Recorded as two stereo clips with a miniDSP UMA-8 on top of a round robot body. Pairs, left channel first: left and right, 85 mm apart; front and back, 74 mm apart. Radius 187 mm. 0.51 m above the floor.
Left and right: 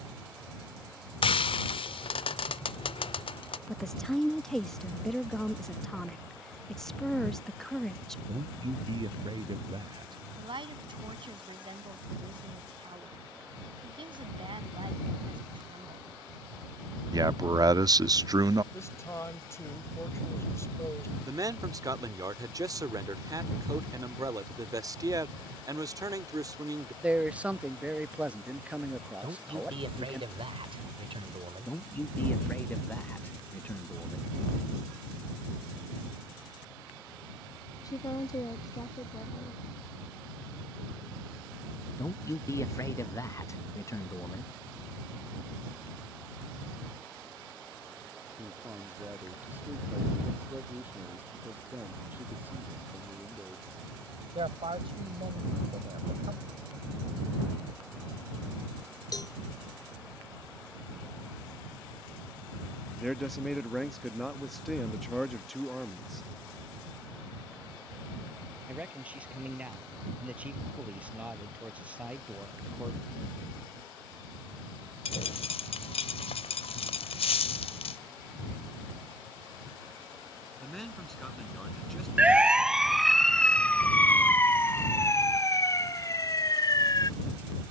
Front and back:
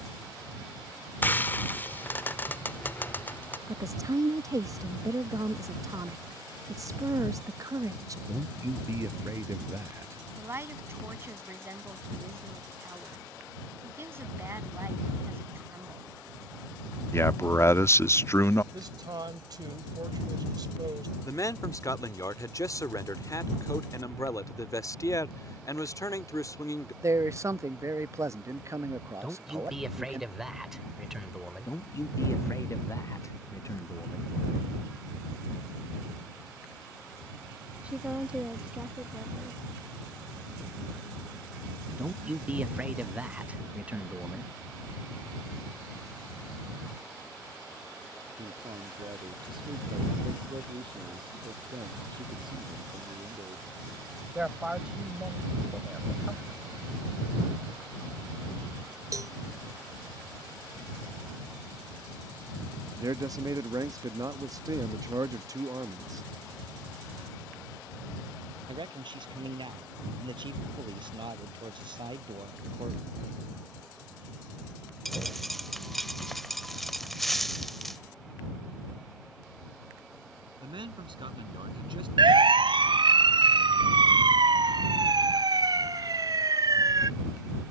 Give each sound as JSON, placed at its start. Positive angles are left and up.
{"t": 1.2, "sound": "frying", "azimuth_deg": 70}
{"t": 3.7, "sound": "a woman speaking", "azimuth_deg": 175}
{"t": 8.3, "sound": "a man speaking", "azimuth_deg": -130}
{"t": 10.4, "sound": "a woman speaking", "azimuth_deg": -120}
{"t": 17.1, "sound": "a man speaking", "azimuth_deg": -50}
{"t": 18.7, "sound": "a man speaking", "azimuth_deg": 150}
{"t": 21.2, "sound": "a man speaking", "azimuth_deg": -45}
{"t": 27.0, "sound": "a man speaking", "azimuth_deg": -160}
{"t": 29.2, "sound": "a man speaking", "azimuth_deg": -95}
{"t": 31.6, "sound": "a man speaking", "azimuth_deg": 25}
{"t": 37.8, "sound": "a woman speaking", "azimuth_deg": 110}
{"t": 42.0, "sound": "a man speaking", "azimuth_deg": 120}
{"t": 48.4, "sound": "a man speaking", "azimuth_deg": -160}
{"t": 54.4, "sound": "a man speaking", "azimuth_deg": -100}
{"t": 59.1, "sound": "a cowbell", "azimuth_deg": 135}
{"t": 63.0, "sound": "a man speaking", "azimuth_deg": 180}
{"t": 68.7, "sound": "a man speaking", "azimuth_deg": -165}
{"t": 75.0, "sound": "a dropped coin", "azimuth_deg": 90}
{"t": 80.6, "sound": "a man speaking", "azimuth_deg": 175}
{"t": 82.2, "sound": "a siren", "azimuth_deg": -165}